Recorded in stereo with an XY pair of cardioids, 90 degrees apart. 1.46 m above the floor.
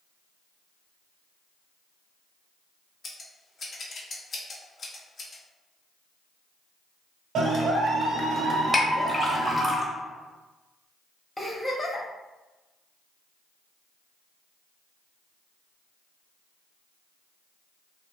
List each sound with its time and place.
3.0 s scissors: 45° left, 0.8 m
7.3 s a clap: 70° right, 1.0 m
8.7 s a clink: 30° left, 1.3 m
11.4 s a giggle: 15° left, 1.1 m